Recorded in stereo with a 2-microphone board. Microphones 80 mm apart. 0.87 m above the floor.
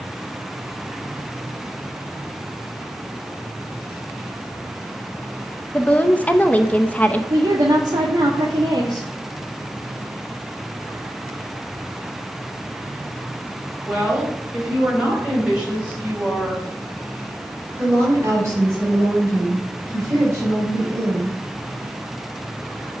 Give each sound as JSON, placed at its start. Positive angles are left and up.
{"t": 5.7, "sound": "a woman speaking", "side_deg": 20, "distance_m": 0.6}
{"t": 7.3, "sound": "a woman speaking", "side_deg": -60, "distance_m": 1.4}
{"t": 13.8, "sound": "a woman speaking", "side_deg": -10, "distance_m": 4.0}
{"t": 17.8, "sound": "a woman speaking", "side_deg": -35, "distance_m": 3.0}